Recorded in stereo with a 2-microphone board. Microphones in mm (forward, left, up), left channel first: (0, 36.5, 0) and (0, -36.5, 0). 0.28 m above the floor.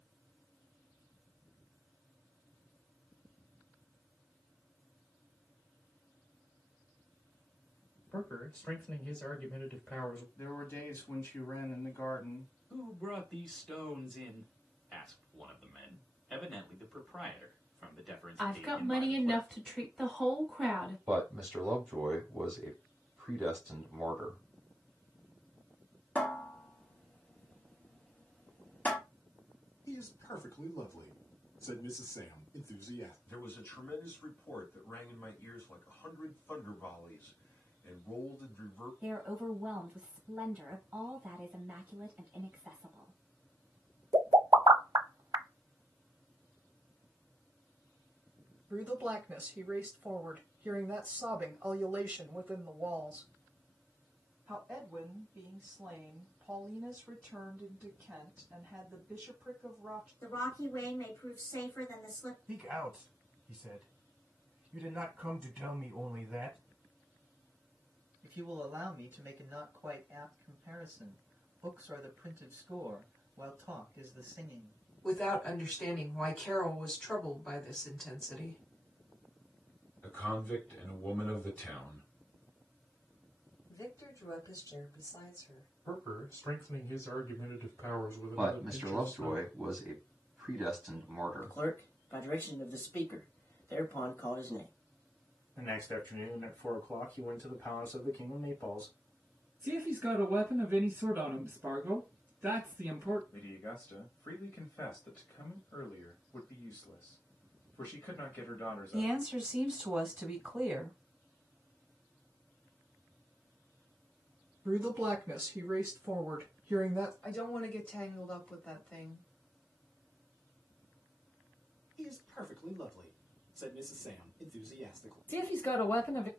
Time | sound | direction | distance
8.1 | a man speaking | 20° left (ahead or behind) | 1.4 m
10.4 | a man speaking | 30° left (ahead or behind) | 1.9 m
12.7 | a man speaking | 5° left (ahead or behind) | 1.2 m
18.4 | a woman speaking | 5° left (ahead or behind) | 1.3 m
21.1 | a man speaking | 10° right (ahead or behind) | 1.0 m
26.1 | a cupboard door | 20° left (ahead or behind) | 0.7 m
29.9 | a man speaking | 40° left (ahead or behind) | 1.3 m
33.3 | a man speaking | 25° left (ahead or behind) | 2 m
39.0 | a woman speaking | 20° right (ahead or behind) | 1.3 m
44.1 | a pop | 55° right (ahead or behind) | 0.6 m
48.7 | a woman speaking | 20° right (ahead or behind) | 1.0 m
54.5 | a woman speaking | 10° right (ahead or behind) | 1.4 m
60.2 | a woman speaking | 30° left (ahead or behind) | 1.8 m
62.5 | a man speaking | 20° right (ahead or behind) | 1.2 m
68.2 | a man speaking | 25° right (ahead or behind) | 1.1 m
75.0 | a woman speaking | 10° left (ahead or behind) | 1.9 m
80.0 | a man speaking | 20° left (ahead or behind) | 2 m
83.7 | a woman speaking | 40° left (ahead or behind) | 1.7 m
85.9 | a man speaking | 35° left (ahead or behind) | 1.7 m
88.4 | a man speaking | 5° right (ahead or behind) | 2 m
91.4 | a man speaking | 30° left (ahead or behind) | 1.0 m
95.6 | a man speaking | 25° left (ahead or behind) | 1.6 m
99.6 | a man speaking | 20° right (ahead or behind) | 1.6 m
103.3 | a man speaking | 25° left (ahead or behind) | 1.0 m
108.9 | a woman speaking | 10° right (ahead or behind) | 1.1 m
114.7 | a woman speaking | 20° right (ahead or behind) | 1.3 m
117.2 | a woman speaking | 15° left (ahead or behind) | 1.0 m
122.0 | a man speaking | 5° left (ahead or behind) | 1.8 m
125.3 | a man speaking | 30° left (ahead or behind) | 0.9 m